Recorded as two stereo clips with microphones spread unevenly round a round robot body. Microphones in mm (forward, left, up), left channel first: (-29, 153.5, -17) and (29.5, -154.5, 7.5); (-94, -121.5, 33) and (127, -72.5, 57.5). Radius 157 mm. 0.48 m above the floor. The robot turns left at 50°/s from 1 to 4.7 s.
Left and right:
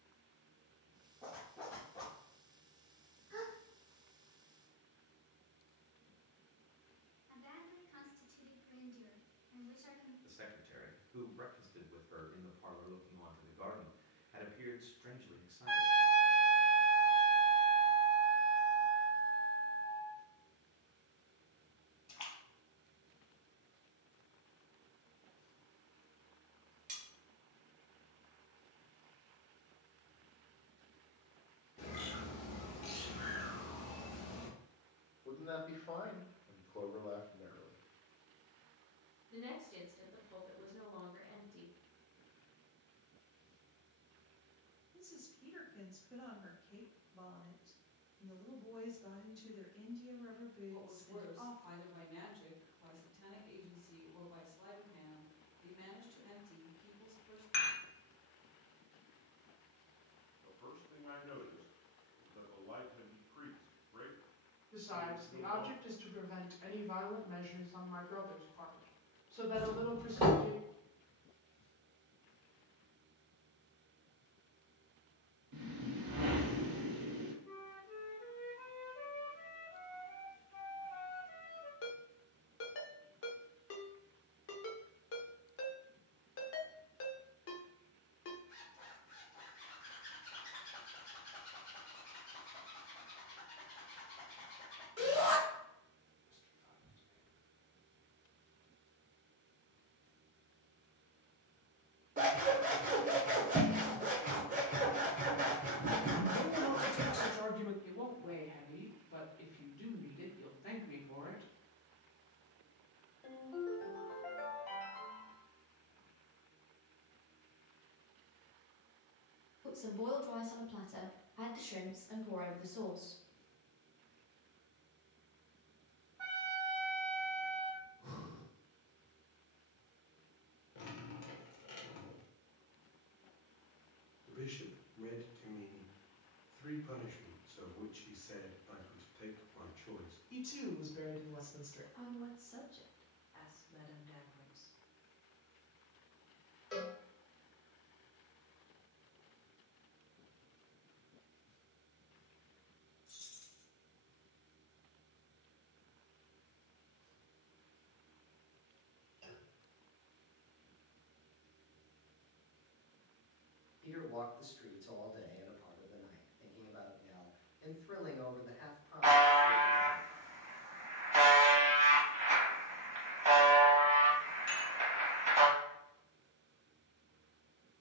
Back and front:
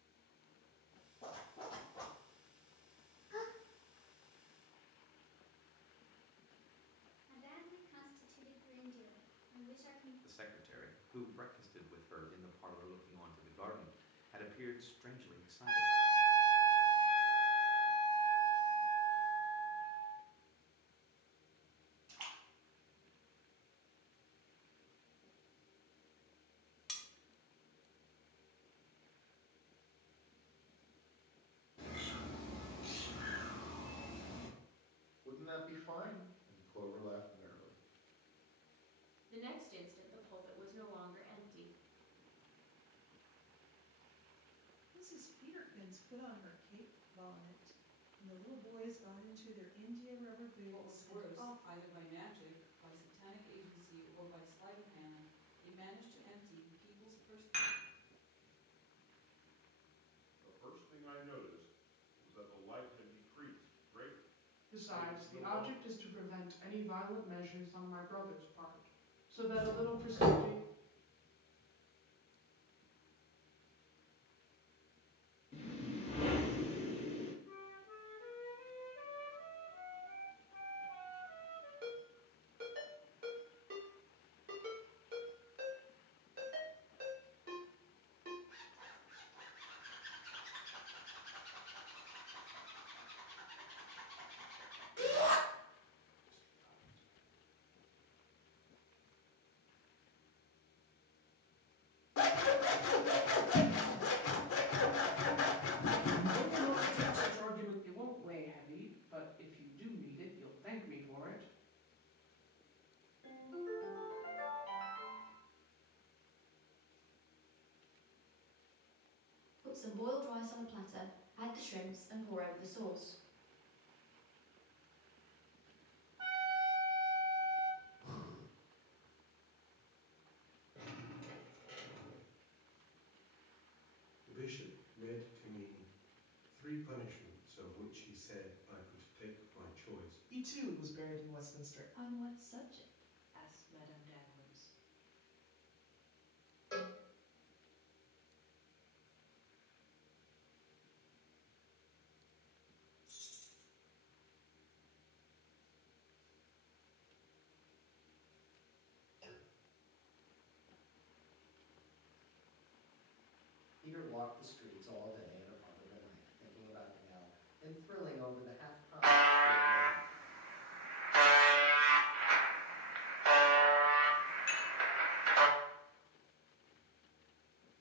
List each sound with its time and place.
1.2 s a zipper: 165° right, 0.6 m; by 2.2 s 145° left, 0.6 m
3.3 s a gasp: 125° right, 1.4 m; by 3.5 s 135° right, 1.4 m
7.3 s a woman speaking: 60° right, 1.1 m
10.2 s a man speaking: 90° right, 0.8 m
15.7 s a trumpet: 20° right, 0.8 m
22.1 s a splash: 25° left, 0.6 m
26.9 s cutlery clinking: 100° right, 0.6 m
31.8 s a bird: 150° left, 0.6 m
35.2 s a man speaking: 130° left, 1.5 m
39.3 s a woman speaking: 15° right, 1.0 m
44.9 s a woman speaking: 25° left, 0.8 m
50.7 s a woman speaking: straight ahead, 1.8 m
57.5 s dishes clattering: 65° left, 0.6 m
60.4 s a man speaking: straight ahead, 1.5 m
64.7 s a woman speaking: 15° right, 1.7 m
69.5 s a doorbell: straight ahead, 2.0 m
75.5 s a whoosh: 105° right, 0.6 m
77.4 s a flute: 145° left, 1.3 m
81.8 s a ringtone: 65° left, 0.6 m
88.5 s a zipper: 85° left, 1.5 m
95.0 s a shout: 10° right, 1.8 m
96.3 s whispering: 5° left, 1.5 m
102.2 s scissors: 145° right, 0.5 m
106.3 s a man speaking: 120° left, 1.4 m
107.8 s a woman speaking: 100° left, 1.1 m
113.2 s a ringtone: 160° left, 1.2 m
119.6 s a woman speaking: straight ahead, 1.6 m
126.2 s a trumpet: 60° right, 1.1 m
127.8 s breathing: straight ahead, 1.8 m
130.8 s dripping: 85° left, 0.9 m
134.3 s a man speaking: 155° left, 1.2 m
140.3 s a woman speaking: 60° left, 1.3 m
141.9 s a woman speaking: 35° left, 0.7 m
146.7 s a cowbell: straight behind, 0.8 m
153.1 s keys jangling: 160° left, 0.9 m
159.2 s a clunk: 45° right, 1.5 m
163.8 s a man speaking: 100° left, 1.7 m
169.0 s a buzzer: 10° right, 0.7 m
174.5 s dishes clattering: 175° right, 1.0 m